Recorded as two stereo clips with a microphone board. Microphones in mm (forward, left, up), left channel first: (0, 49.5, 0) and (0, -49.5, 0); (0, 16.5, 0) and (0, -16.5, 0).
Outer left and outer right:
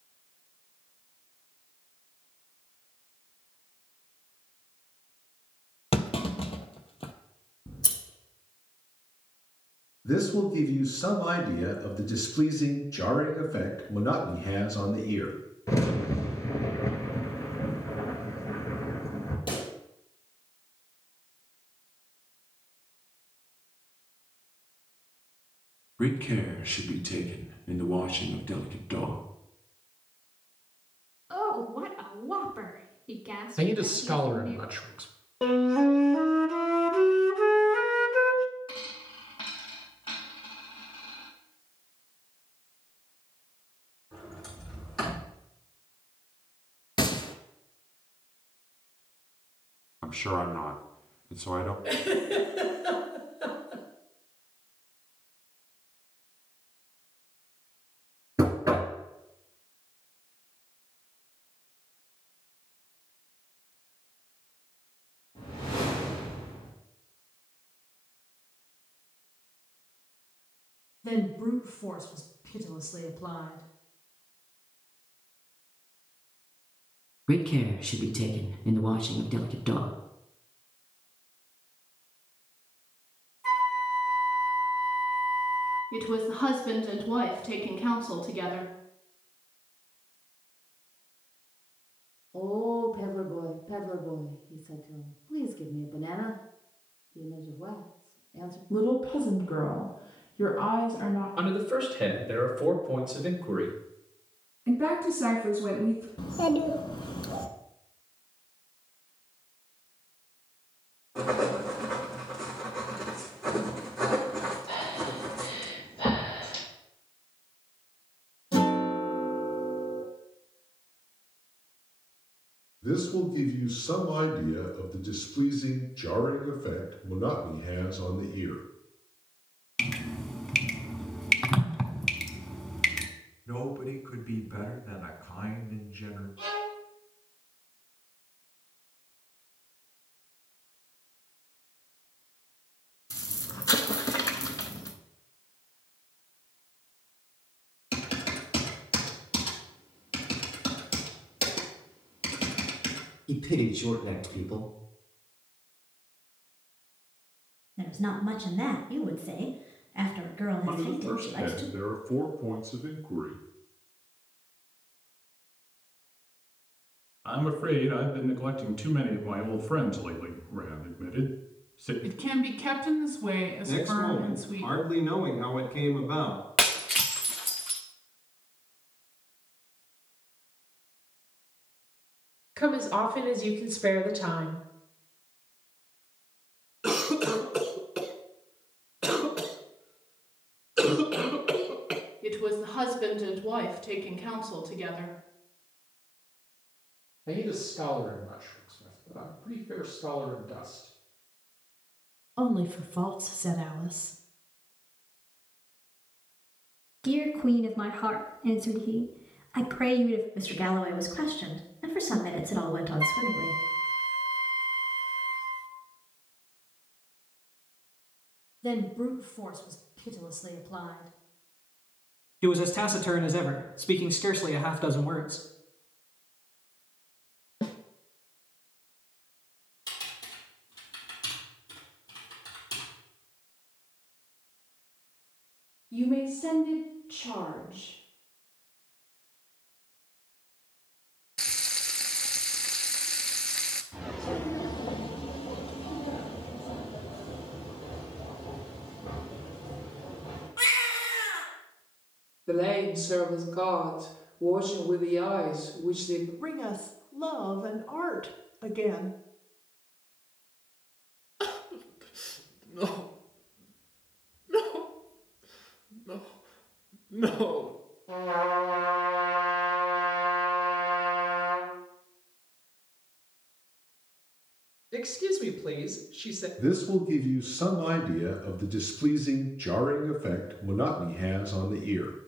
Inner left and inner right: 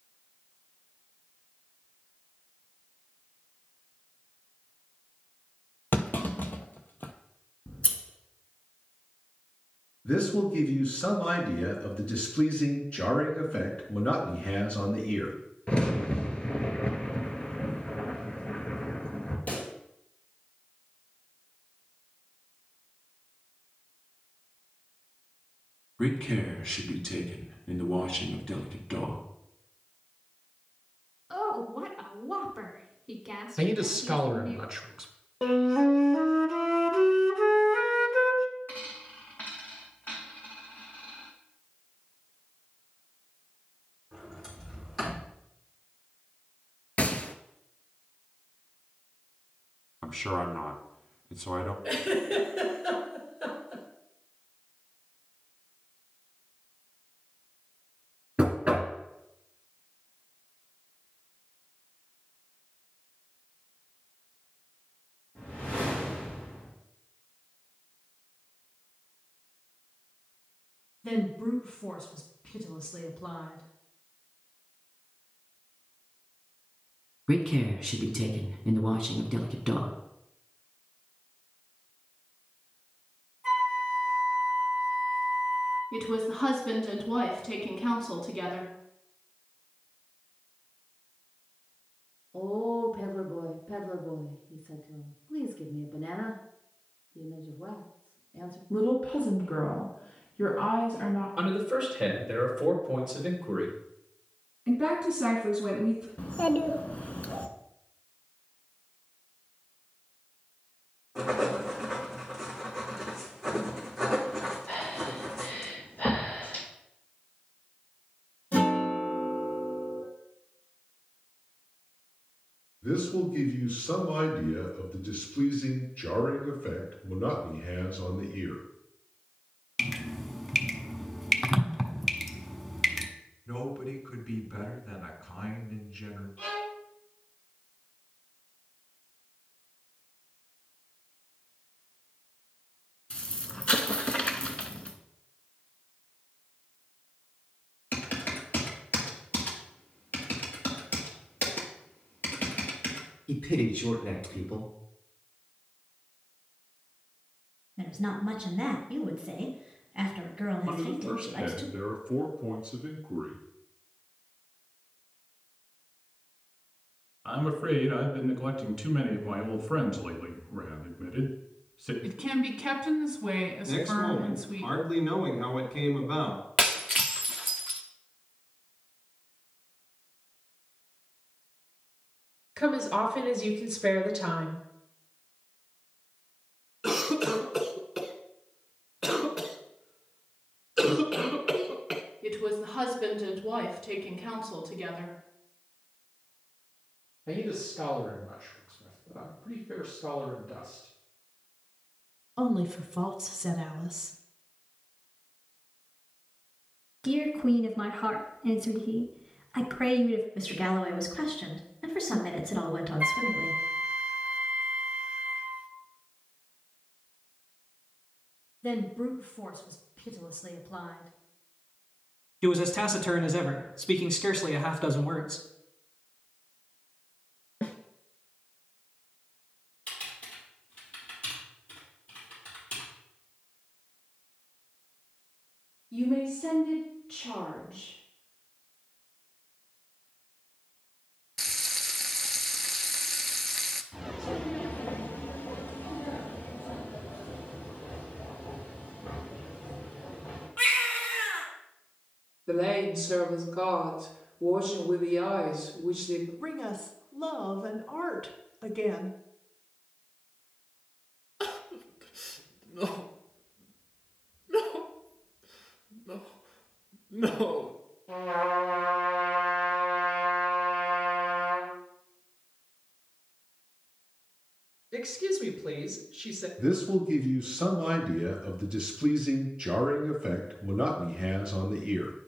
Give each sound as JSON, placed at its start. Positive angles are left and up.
{"t": 5.9, "sound": "a clunk", "side_deg": 85, "distance_m": 0.7}
{"t": 7.7, "sound": "scissors", "side_deg": 45, "distance_m": 1.4}
{"t": 10.1, "sound": "a man speaking", "side_deg": 35, "distance_m": 2.0}
{"t": 15.7, "sound": "a crack", "side_deg": 35, "distance_m": 1.1}
{"t": 19.5, "sound": "a pop", "side_deg": 55, "distance_m": 2.0}
{"t": 26.0, "sound": "a man speaking", "side_deg": 20, "distance_m": 2.5}
{"t": 31.3, "sound": "a woman speaking", "side_deg": -10, "distance_m": 1.1}
{"t": 33.6, "sound": "a man speaking", "side_deg": -15, "distance_m": 1.4}
{"t": 35.4, "sound": "a flute", "side_deg": -5, "distance_m": 0.7}
{"t": 38.7, "sound": "a dropped coin", "side_deg": 60, "distance_m": 2.5}
{"t": 44.1, "sound": "a sliding door", "side_deg": 5, "distance_m": 3.5}
{"t": 47.0, "sound": "a gunshot", "side_deg": 50, "distance_m": 0.5}
{"t": 50.0, "sound": "a man speaking", "side_deg": 10, "distance_m": 1.0}
{"t": 51.8, "sound": "a giggle", "side_deg": 0, "distance_m": 4.0}
{"t": 58.4, "sound": "knocking", "side_deg": -35, "distance_m": 1.8}
{"t": 65.3, "sound": "a whoosh", "side_deg": 60, "distance_m": 4.5}
{"t": 71.0, "sound": "a woman speaking", "side_deg": 30, "distance_m": 1.5}
{"t": 77.3, "sound": "a man speaking", "side_deg": 5, "distance_m": 1.3}
{"t": 83.4, "sound": "a flute", "side_deg": 0, "distance_m": 3.0}
{"t": 85.9, "sound": "a woman speaking", "side_deg": 15, "distance_m": 1.2}
{"t": 92.3, "sound": "a woman speaking", "side_deg": 50, "distance_m": 2.5}
{"t": 98.7, "sound": "a woman speaking", "side_deg": 50, "distance_m": 1.8}
{"t": 101.4, "sound": "a man speaking", "side_deg": -5, "distance_m": 3.0}
{"t": 104.7, "sound": "a woman speaking", "side_deg": -25, "distance_m": 2.0}
{"t": 106.2, "sound": "a child speaking", "side_deg": 50, "distance_m": 0.9}
{"t": 111.2, "sound": "writing", "side_deg": 5, "distance_m": 3.5}
{"t": 114.7, "sound": "breathing", "side_deg": 70, "distance_m": 4.5}
{"t": 118.5, "sound": "a guitar", "side_deg": 60, "distance_m": 4.0}
{"t": 122.8, "sound": "a man speaking", "side_deg": 50, "distance_m": 3.0}
{"t": 129.8, "sound": "dripping", "side_deg": 5, "distance_m": 0.7}
{"t": 133.5, "sound": "a man speaking", "side_deg": 25, "distance_m": 2.0}
{"t": 136.4, "sound": "a violin", "side_deg": 50, "distance_m": 2.5}
{"t": 143.1, "sound": "an explosion", "side_deg": 35, "distance_m": 0.7}
{"t": 147.9, "sound": "typing on a keyboard", "side_deg": 70, "distance_m": 1.6}
{"t": 153.3, "sound": "a man speaking", "side_deg": 50, "distance_m": 3.0}
{"t": 157.8, "sound": "a woman speaking", "side_deg": -20, "distance_m": 3.0}
{"t": 160.7, "sound": "a man speaking", "side_deg": -30, "distance_m": 3.0}
{"t": 167.2, "sound": "a man speaking", "side_deg": 5, "distance_m": 1.5}
{"t": 172.0, "sound": "a woman speaking", "side_deg": -20, "distance_m": 1.4}
{"t": 173.7, "sound": "a man speaking", "side_deg": 20, "distance_m": 1.7}
{"t": 176.6, "sound": "breaking glass", "side_deg": 0, "distance_m": 1.3}
{"t": 182.6, "sound": "a woman speaking", "side_deg": -15, "distance_m": 2.0}
{"t": 186.8, "sound": "a cough", "side_deg": -5, "distance_m": 1.6}
{"t": 192.2, "sound": "a woman speaking", "side_deg": 5, "distance_m": 2.5}
{"t": 197.3, "sound": "a man speaking", "side_deg": 35, "distance_m": 3.0}
{"t": 202.4, "sound": "a woman speaking", "side_deg": -15, "distance_m": 1.0}
{"t": 207.0, "sound": "a woman speaking", "side_deg": -5, "distance_m": 1.3}
{"t": 210.3, "sound": "a woman speaking", "side_deg": 20, "distance_m": 1.6}
{"t": 213.0, "sound": "a flute", "side_deg": -50, "distance_m": 0.6}
{"t": 218.6, "sound": "a woman speaking", "side_deg": 55, "distance_m": 1.8}
{"t": 222.4, "sound": "a man speaking", "side_deg": 20, "distance_m": 1.0}
{"t": 227.6, "sound": "a snare drum", "side_deg": 55, "distance_m": 0.8}
{"t": 229.9, "sound": "typing on a keyboard", "side_deg": 40, "distance_m": 4.5}
{"t": 235.9, "sound": "a woman speaking", "side_deg": 20, "distance_m": 3.5}
{"t": 241.4, "sound": "frying", "side_deg": 5, "distance_m": 0.6}
{"t": 243.9, "sound": "footsteps", "side_deg": -10, "distance_m": 1.0}
{"t": 250.6, "sound": "a baby crying", "side_deg": 40, "distance_m": 1.3}
{"t": 252.5, "sound": "a woman speaking", "side_deg": 10, "distance_m": 4.0}
{"t": 256.4, "sound": "a woman speaking", "side_deg": 15, "distance_m": 1.2}
{"t": 261.4, "sound": "crying", "side_deg": 10, "distance_m": 0.9}
{"t": 268.1, "sound": "a trumpet", "side_deg": 40, "distance_m": 3.5}
{"t": 274.9, "sound": "a woman speaking", "side_deg": -5, "distance_m": 2.0}
{"t": 276.6, "sound": "a man speaking", "side_deg": -20, "distance_m": 2.5}